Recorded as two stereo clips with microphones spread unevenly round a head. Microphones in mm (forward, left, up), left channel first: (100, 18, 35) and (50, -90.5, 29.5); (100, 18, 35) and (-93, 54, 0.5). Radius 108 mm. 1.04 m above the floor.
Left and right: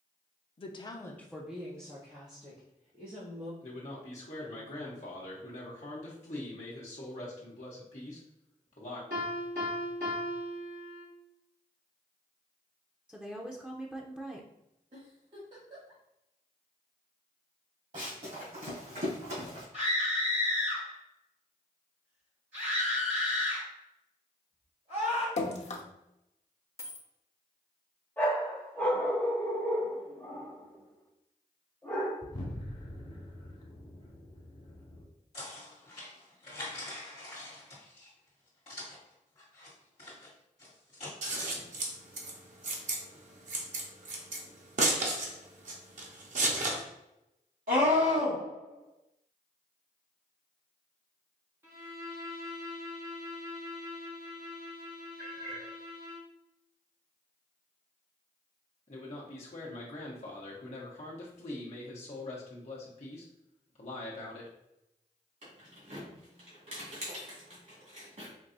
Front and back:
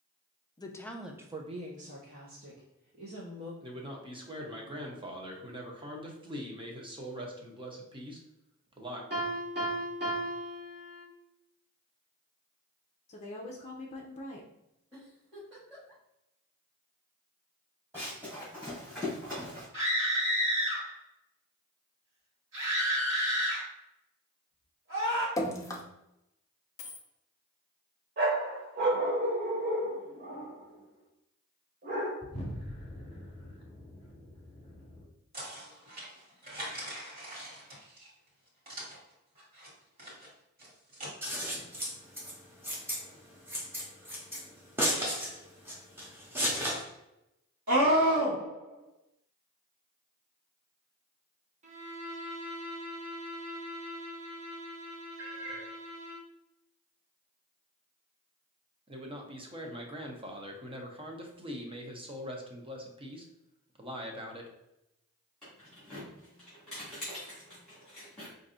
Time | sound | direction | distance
0.6 | a woman speaking | 60° left | 0.6 m
3.6 | a man speaking | 105° left | 0.9 m
9.1 | a piano | 140° right | 1.3 m
13.1 | a woman speaking | 45° right | 0.5 m
14.9 | a giggle | 110° right | 1.9 m
17.9 | running footsteps | 105° right | 2.0 m
19.7 | a scream | 160° right | 2 m
25.4 | dripping | 70° left | 0.7 m
26.8 | a dropped coin | 10° left | 0.5 m
28.2 | a dog barking | 140° left | 1.0 m
32.2 | an explosion | 35° left | 1.0 m
35.3 | knocking | 125° left | 1.6 m
41.2 | scissors | 105° right | 0.7 m
47.7 | a scream | 140° right | 1.6 m
51.6 | a violin | straight behind | 0.8 m
55.2 | a cat meowing | 165° right | 1.8 m
58.9 | a man speaking | 110° left | 0.8 m
65.4 | keys jangling | 100° right | 1.9 m